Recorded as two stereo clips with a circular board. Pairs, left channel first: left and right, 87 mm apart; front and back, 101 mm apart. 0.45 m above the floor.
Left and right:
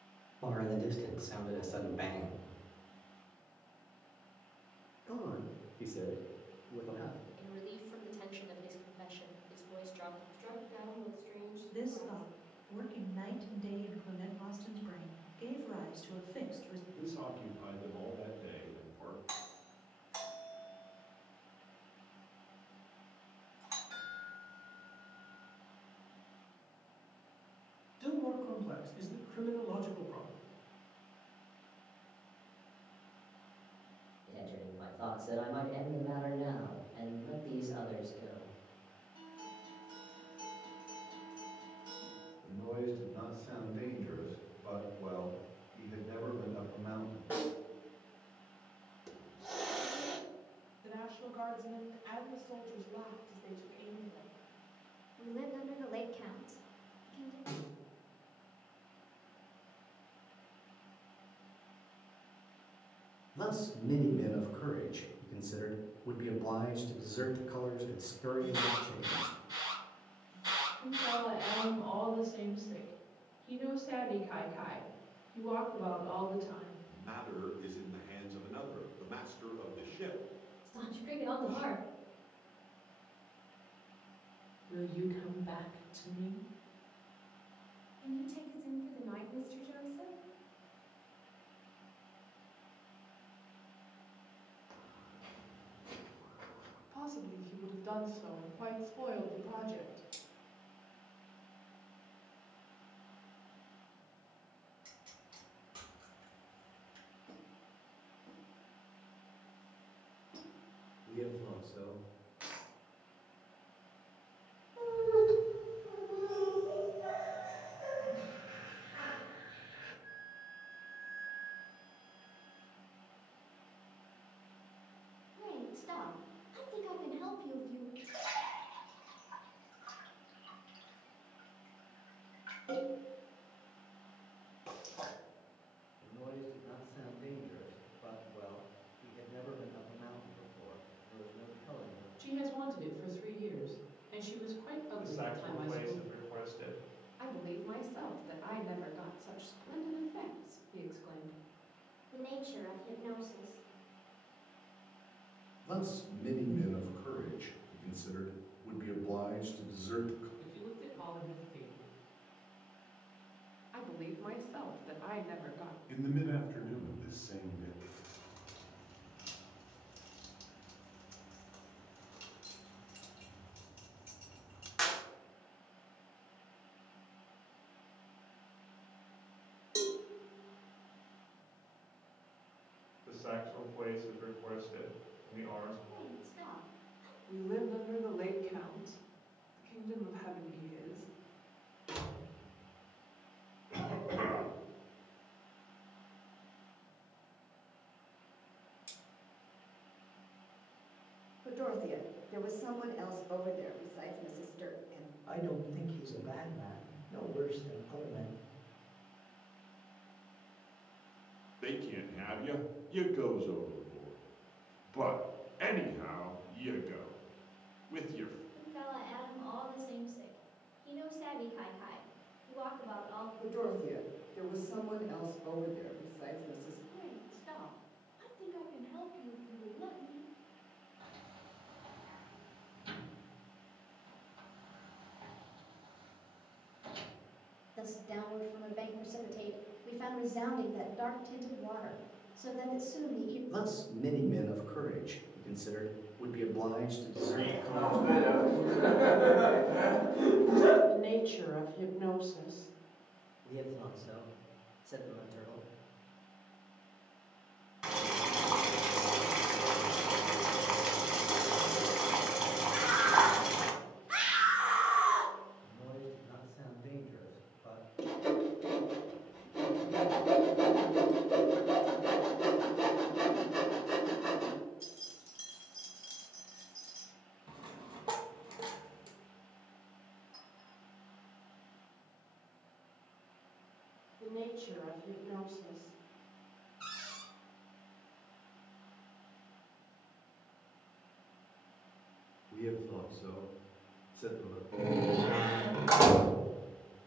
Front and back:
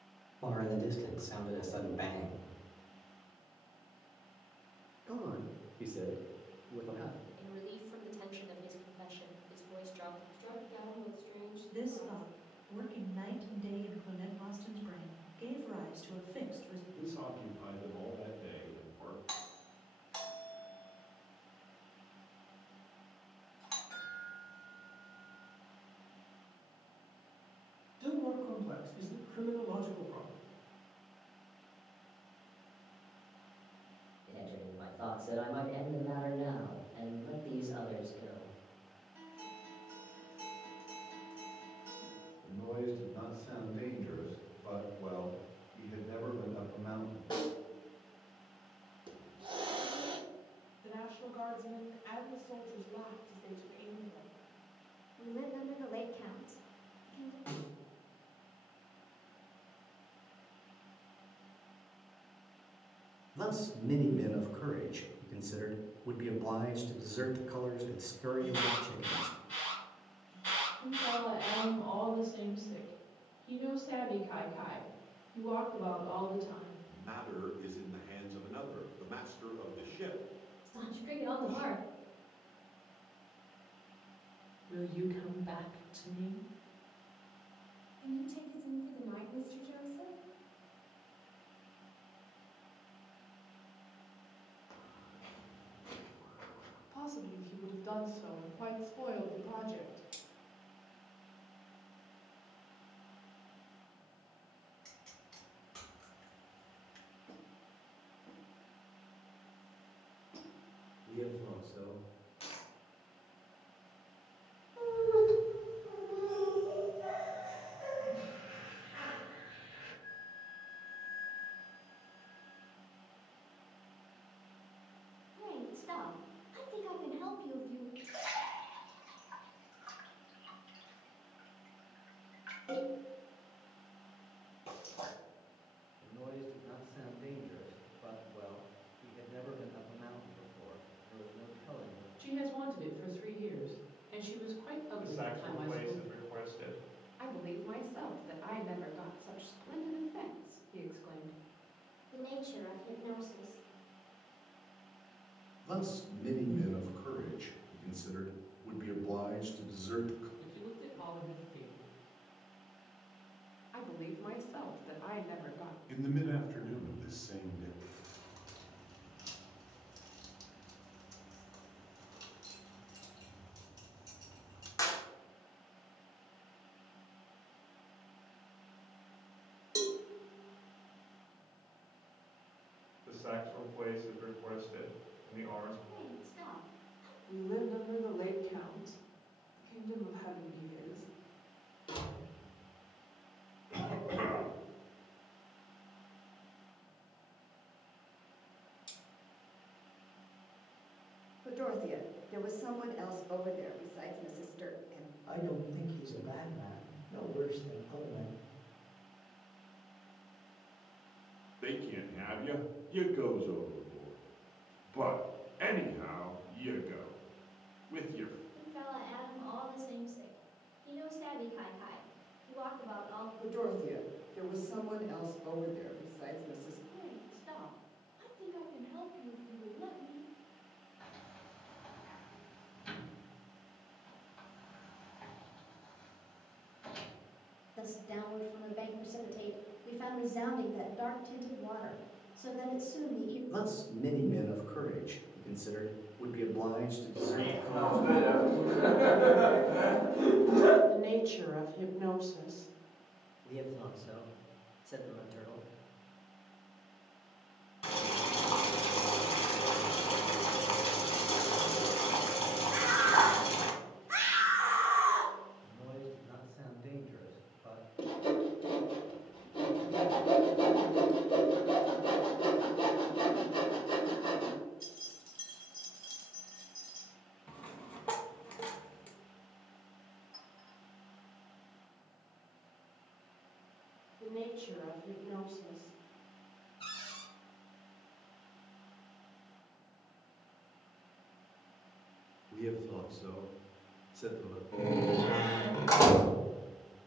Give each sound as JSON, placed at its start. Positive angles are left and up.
{"t": 0.4, "sound": "a man speaking", "azimuth_deg": -20, "distance_m": 1.2}
{"t": 5.1, "sound": "a man speaking", "azimuth_deg": 115, "distance_m": 0.8}
{"t": 7.4, "sound": "a woman speaking", "azimuth_deg": -145, "distance_m": 1.0}
{"t": 10.3, "sound": "a woman speaking", "azimuth_deg": -30, "distance_m": 1.7}
{"t": 11.7, "sound": "a woman speaking", "azimuth_deg": 140, "distance_m": 1.2}
{"t": 16.9, "sound": "a man speaking", "azimuth_deg": -130, "distance_m": 1.7}
{"t": 19.3, "sound": "a doorbell", "azimuth_deg": -80, "distance_m": 1.6}
{"t": 23.9, "sound": "a chime", "azimuth_deg": -55, "distance_m": 1.7}
{"t": 28.0, "sound": "a man speaking", "azimuth_deg": 180, "distance_m": 1.0}
{"t": 34.3, "sound": "a man speaking", "azimuth_deg": -110, "distance_m": 1.1}
{"t": 39.1, "sound": "a guitar", "azimuth_deg": -110, "distance_m": 1.2}
{"t": 42.4, "sound": "a man speaking", "azimuth_deg": -45, "distance_m": 1.8}
{"t": 47.3, "sound": "a snare drum", "azimuth_deg": -25, "distance_m": 1.7}
{"t": 49.1, "sound": "a hiss", "azimuth_deg": -175, "distance_m": 0.6}
{"t": 50.8, "sound": "a woman speaking", "azimuth_deg": -65, "distance_m": 1.7}
{"t": 55.2, "sound": "a woman speaking", "azimuth_deg": 5, "distance_m": 0.8}
{"t": 57.5, "sound": "a snare drum", "azimuth_deg": 60, "distance_m": 0.9}
{"t": 63.4, "sound": "a man speaking", "azimuth_deg": 100, "distance_m": 1.0}
{"t": 68.4, "sound": "an alarm", "azimuth_deg": -70, "distance_m": 1.9}
{"t": 70.8, "sound": "a woman speaking", "azimuth_deg": -10, "distance_m": 1.9}
{"t": 76.9, "sound": "a man speaking", "azimuth_deg": -135, "distance_m": 0.9}
{"t": 80.7, "sound": "a woman speaking", "azimuth_deg": -140, "distance_m": 1.4}
{"t": 84.7, "sound": "a woman speaking", "azimuth_deg": 115, "distance_m": 1.3}
{"t": 88.0, "sound": "a woman speaking", "azimuth_deg": -10, "distance_m": 1.9}
{"t": 94.7, "sound": "footsteps", "azimuth_deg": -55, "distance_m": 1.4}
{"t": 96.9, "sound": "a woman speaking", "azimuth_deg": -45, "distance_m": 0.9}
{"t": 100.1, "sound": "cutlery clinking", "azimuth_deg": -100, "distance_m": 1.5}
{"t": 104.8, "sound": "a pop", "azimuth_deg": -80, "distance_m": 1.3}
{"t": 107.3, "sound": "a squeak", "azimuth_deg": -110, "distance_m": 1.9}
{"t": 111.1, "sound": "a man speaking", "azimuth_deg": 180, "distance_m": 1.0}
{"t": 112.4, "sound": "a dropped coin", "azimuth_deg": -15, "distance_m": 0.6}
{"t": 114.8, "sound": "laughter", "azimuth_deg": -95, "distance_m": 1.7}
{"t": 120.0, "sound": "a flute", "azimuth_deg": -70, "distance_m": 1.2}
{"t": 125.4, "sound": "a woman speaking", "azimuth_deg": -115, "distance_m": 1.5}
{"t": 128.0, "sound": "a splash", "azimuth_deg": -95, "distance_m": 1.6}
{"t": 134.7, "sound": "frying", "azimuth_deg": -5, "distance_m": 1.8}
{"t": 136.0, "sound": "a man speaking", "azimuth_deg": 110, "distance_m": 0.9}
{"t": 142.2, "sound": "a woman speaking", "azimuth_deg": -110, "distance_m": 1.3}
{"t": 145.0, "sound": "a man speaking", "azimuth_deg": -110, "distance_m": 1.5}
{"t": 147.2, "sound": "a woman speaking", "azimuth_deg": -110, "distance_m": 1.3}
{"t": 152.1, "sound": "a woman speaking", "azimuth_deg": -25, "distance_m": 1.0}
{"t": 155.6, "sound": "a man speaking", "azimuth_deg": 75, "distance_m": 1.1}
{"t": 160.4, "sound": "a man speaking", "azimuth_deg": 0, "distance_m": 1.9}
{"t": 163.7, "sound": "a woman speaking", "azimuth_deg": -35, "distance_m": 0.8}
{"t": 165.9, "sound": "a man speaking", "azimuth_deg": 90, "distance_m": 0.9}
{"t": 167.8, "sound": "keys jangling", "azimuth_deg": -145, "distance_m": 1.0}
{"t": 174.8, "sound": "a clap", "azimuth_deg": 5, "distance_m": 0.7}
{"t": 179.8, "sound": "a cowbell", "azimuth_deg": -135, "distance_m": 0.7}
{"t": 183.1, "sound": "a man speaking", "azimuth_deg": -135, "distance_m": 1.1}
{"t": 185.9, "sound": "a woman speaking", "azimuth_deg": -75, "distance_m": 1.4}
{"t": 187.3, "sound": "a woman speaking", "azimuth_deg": -15, "distance_m": 1.3}
{"t": 191.9, "sound": "a door slam", "azimuth_deg": -10, "distance_m": 0.7}
{"t": 193.7, "sound": "a cough", "azimuth_deg": -130, "distance_m": 1.6}
{"t": 198.9, "sound": "cutlery clinking", "azimuth_deg": -25, "distance_m": 1.2}
{"t": 201.4, "sound": "a woman speaking", "azimuth_deg": -105, "distance_m": 0.8}
{"t": 205.3, "sound": "a man speaking", "azimuth_deg": 10, "distance_m": 1.5}
{"t": 211.6, "sound": "a man speaking", "azimuth_deg": -165, "distance_m": 0.7}
{"t": 218.6, "sound": "a woman speaking", "azimuth_deg": -145, "distance_m": 1.2}
{"t": 223.4, "sound": "a woman speaking", "azimuth_deg": 110, "distance_m": 1.4}
{"t": 226.9, "sound": "a woman speaking", "azimuth_deg": 145, "distance_m": 1.1}
{"t": 231.0, "sound": "a sliding door", "azimuth_deg": -80, "distance_m": 0.6}
{"t": 237.8, "sound": "a woman speaking", "azimuth_deg": -50, "distance_m": 1.4}
{"t": 243.5, "sound": "a man speaking", "azimuth_deg": 10, "distance_m": 0.9}
{"t": 247.2, "sound": "laughter", "azimuth_deg": -135, "distance_m": 2.0}
{"t": 250.9, "sound": "a woman speaking", "azimuth_deg": 145, "distance_m": 0.8}
{"t": 253.4, "sound": "a man speaking", "azimuth_deg": -90, "distance_m": 0.9}
{"t": 257.8, "sound": "boiling", "azimuth_deg": -10, "distance_m": 0.8}
{"t": 262.7, "sound": "a scream", "azimuth_deg": -150, "distance_m": 0.8}
{"t": 265.6, "sound": "a man speaking", "azimuth_deg": 120, "distance_m": 1.0}
{"t": 268.0, "sound": "sawing", "azimuth_deg": -5, "distance_m": 0.9}
{"t": 274.8, "sound": "keys jangling", "azimuth_deg": -140, "distance_m": 1.3}
{"t": 277.5, "sound": "a dropped coin", "azimuth_deg": -75, "distance_m": 0.8}
{"t": 280.3, "sound": "a clink", "azimuth_deg": -60, "distance_m": 1.9}
{"t": 284.2, "sound": "a woman speaking", "azimuth_deg": -65, "distance_m": 1.7}
{"t": 286.8, "sound": "a cupboard door", "azimuth_deg": -5, "distance_m": 1.8}
{"t": 292.5, "sound": "a man speaking", "azimuth_deg": 95, "distance_m": 0.7}
{"t": 294.7, "sound": "a door slam", "azimuth_deg": -45, "distance_m": 1.0}